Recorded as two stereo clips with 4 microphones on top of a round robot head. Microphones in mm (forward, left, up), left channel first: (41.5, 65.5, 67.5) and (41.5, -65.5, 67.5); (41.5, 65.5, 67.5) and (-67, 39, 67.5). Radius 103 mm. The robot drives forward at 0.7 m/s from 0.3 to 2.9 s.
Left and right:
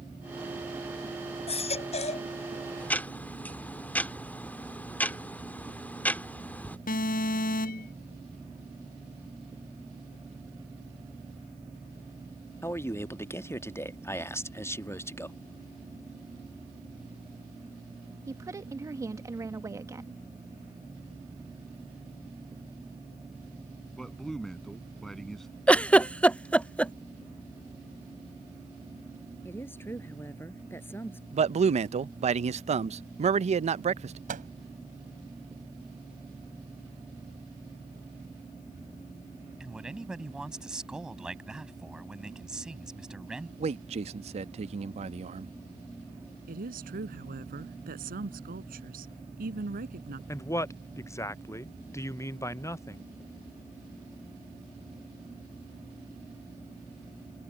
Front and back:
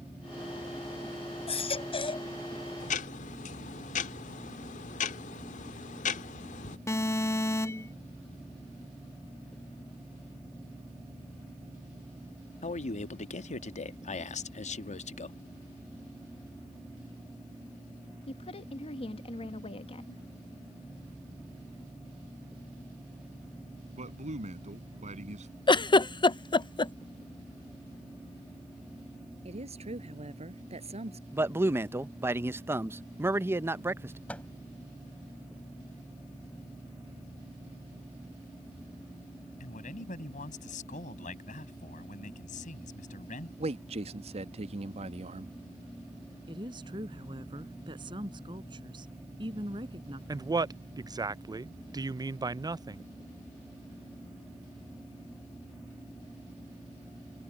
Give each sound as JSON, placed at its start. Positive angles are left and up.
{"t": 1.5, "sound": "a baby crying", "azimuth_deg": 45}
{"t": 2.8, "sound": "ticking", "azimuth_deg": 10}
{"t": 6.9, "sound": "an alarm", "azimuth_deg": 80}
{"t": 12.6, "sound": "a man speaking", "azimuth_deg": 20}
{"t": 18.3, "sound": "a woman speaking", "azimuth_deg": -25}
{"t": 23.9, "sound": "a man speaking", "azimuth_deg": 175}
{"t": 25.7, "sound": "a giggle", "azimuth_deg": 15}
{"t": 29.4, "sound": "a woman speaking", "azimuth_deg": 165}
{"t": 31.3, "sound": "a man speaking", "azimuth_deg": -100}
{"t": 34.3, "sound": "a microwave", "azimuth_deg": -70}
{"t": 39.6, "sound": "a man speaking", "azimuth_deg": -5}
{"t": 43.6, "sound": "a man speaking", "azimuth_deg": -135}
{"t": 46.5, "sound": "a woman speaking", "azimuth_deg": -110}
{"t": 50.3, "sound": "a man speaking", "azimuth_deg": 150}